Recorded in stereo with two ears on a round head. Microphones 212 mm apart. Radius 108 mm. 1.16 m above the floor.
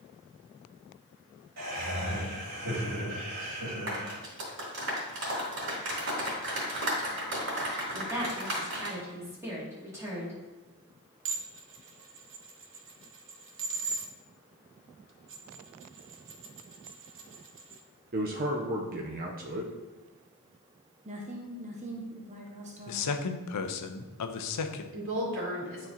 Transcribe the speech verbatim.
that last Paladin's spirit returned. It was hard work getting out to it. Nothing, nothing, replied Rostov. The second person of the second. In Bold Durham is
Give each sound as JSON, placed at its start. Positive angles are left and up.
{"t": 1.6, "sound": "laughter", "side_deg": -80, "distance_m": 2.5}
{"t": 3.9, "sound": "a clap", "side_deg": -60, "distance_m": 3.0}
{"t": 7.9, "sound": "a woman speaking", "side_deg": -10, "distance_m": 2.5}
{"t": 11.2, "sound": "dishes clattering", "side_deg": -55, "distance_m": 0.8}
{"t": 18.1, "sound": "a man speaking", "side_deg": -40, "distance_m": 0.6}
{"t": 21.1, "sound": "a woman speaking", "side_deg": -30, "distance_m": 0.7}
{"t": 22.9, "sound": "a man speaking", "side_deg": 75, "distance_m": 0.7}
{"t": 24.9, "sound": "a woman speaking", "side_deg": -65, "distance_m": 3.0}